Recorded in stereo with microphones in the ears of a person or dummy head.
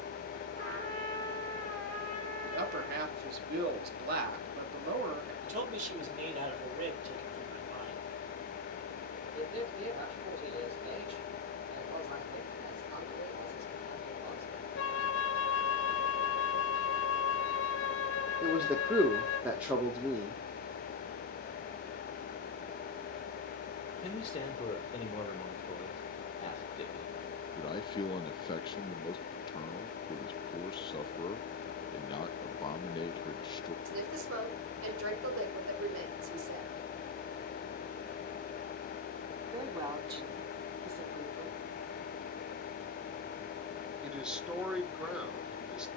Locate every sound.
0.6 s a trumpet: 40° right (ahead or behind), 6.5 m
2.4 s a man speaking: 55° right (ahead or behind), 2 m
5.4 s a man speaking: 45° right (ahead or behind), 4 m
9.3 s a man speaking: 40° right (ahead or behind), 8 m
14.8 s a flute: 80° left, 1.9 m
18.4 s a man speaking: 10° right (ahead or behind), 1.4 m
24.0 s a man speaking: 25° left (ahead or behind), 2 m
27.6 s a man speaking: 20° left (ahead or behind), 0.5 m
33.9 s a woman speaking: 75° right (ahead or behind), 3 m
39.5 s a woman speaking: 20° right (ahead or behind), 3.5 m
44.0 s a man speaking: 5° right (ahead or behind), 2 m